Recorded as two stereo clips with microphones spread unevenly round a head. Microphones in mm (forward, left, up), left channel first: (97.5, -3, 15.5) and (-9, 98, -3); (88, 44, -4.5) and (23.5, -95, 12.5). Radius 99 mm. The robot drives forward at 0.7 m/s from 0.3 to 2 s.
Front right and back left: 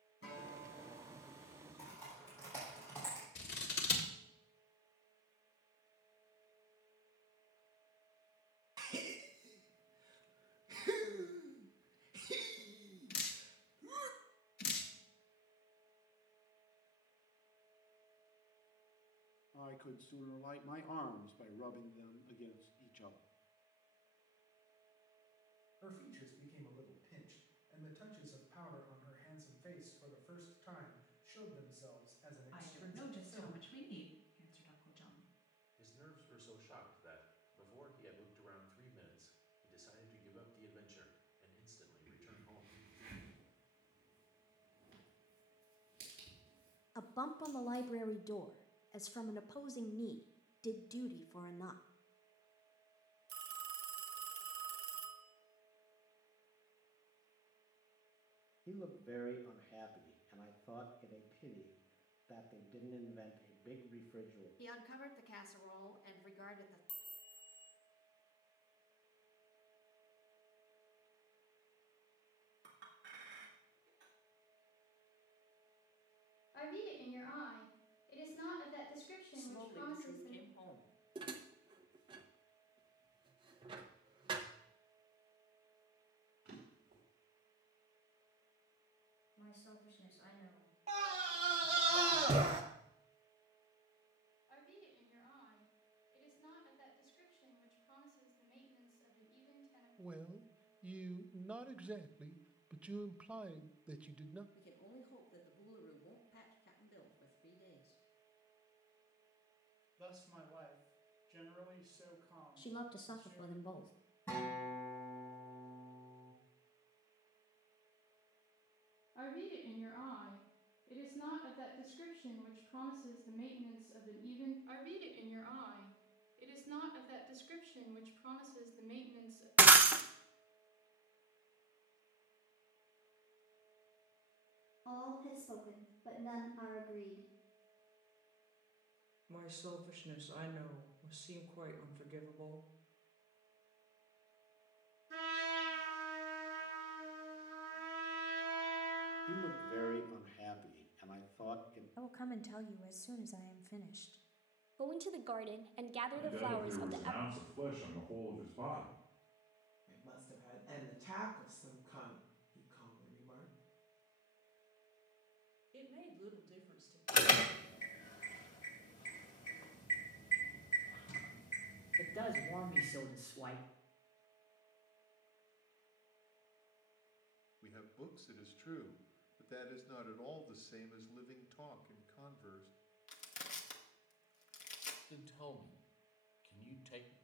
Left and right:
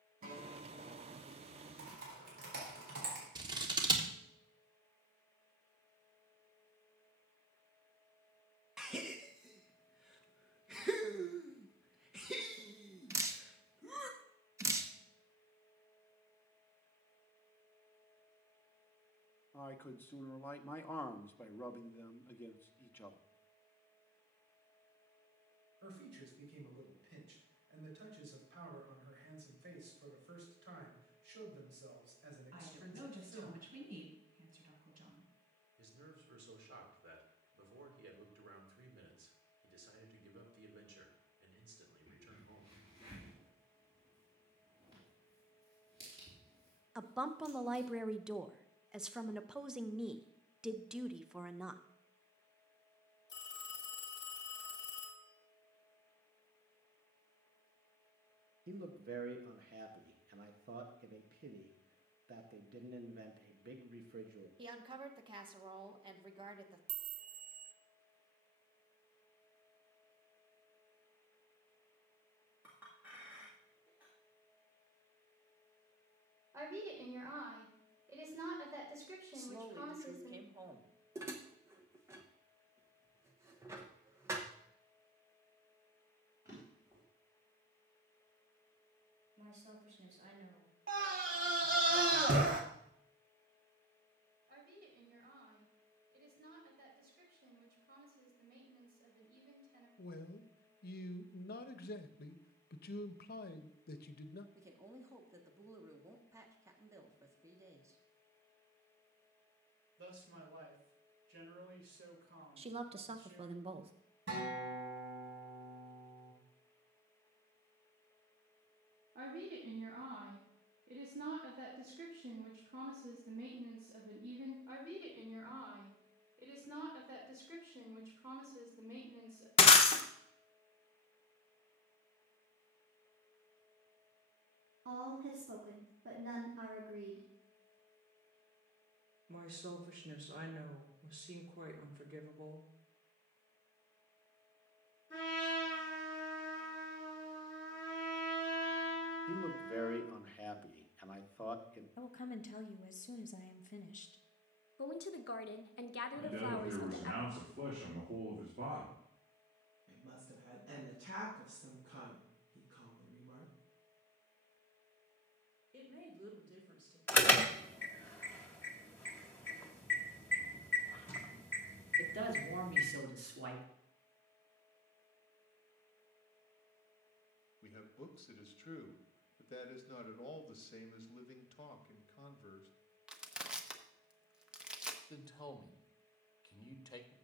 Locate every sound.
0.2 s a guitar: 80° right, 5 m; by 1.7 s 90° right, 5 m
1.8 s typing on a keyboard: 120° right, 4 m; by 3.2 s 125° right, 4 m
3.4 s scissors: 55° right, 1.5 m
8.8 s a gasp: straight behind, 0.8 m
13.1 s dripping: 45° right, 1.1 m
19.5 s a man speaking: 10° right, 1.1 m
25.8 s a man speaking: 125° right, 4 m
32.5 s a woman speaking: 85° right, 6.5 m
35.8 s a man speaking: 130° right, 2.5 m
42.1 s a crack: 175° left, 4 m
47.0 s a woman speaking: 45° right, 0.6 m
53.3 s a phone ringing: 140° left, 1.1 m
58.7 s a man speaking: 125° right, 1.0 m
64.6 s a woman speaking: 60° right, 1.5 m
66.9 s a chime: 80° right, 0.7 m
72.6 s a clink: 165° left, 2.0 m
76.5 s a woman speaking: 40° right, 2.5 m
79.3 s a woman speaking: 50° right, 1.6 m
81.2 s dishes clattering: 170° right, 0.7 m
86.5 s a drawer: 175° left, 4 m
89.4 s a woman speaking: 75° right, 5 m
90.9 s a scream: 160° right, 1.5 m
94.5 s a woman speaking: 95° right, 4 m
100.0 s a man speaking: 50° left, 0.8 m
104.5 s a woman speaking: 45° right, 1.6 m
110.0 s a man speaking: 135° right, 2.5 m
112.6 s a woman speaking: 90° right, 0.7 m
114.3 s a guitar: 125° right, 6 m
119.2 s a woman speaking: 100° right, 1.9 m
124.7 s a woman speaking: 170° left, 2.5 m
129.6 s breaking glass: 55° left, 0.8 m
134.8 s a woman speaking: 105° right, 1.9 m
139.3 s a woman speaking: 165° right, 1.8 m
145.1 s a trumpet: 150° left, 5 m
149.3 s a man speaking: 15° right, 1.3 m
152.0 s a woman speaking: 25° left, 1.0 m
154.8 s a woman speaking: 85° left, 0.7 m
156.1 s a man speaking: 150° right, 2 m
159.9 s a woman speaking: 125° right, 5 m
165.7 s a woman speaking: 170° right, 2.5 m
167.1 s an alarm: 15° right, 2.0 m
172.0 s a man speaking: 115° right, 2.5 m
177.6 s a man speaking: 15° left, 1.2 m
183.1 s crushing: 35° right, 1.1 m
185.1 s a man speaking: straight ahead, 1.3 m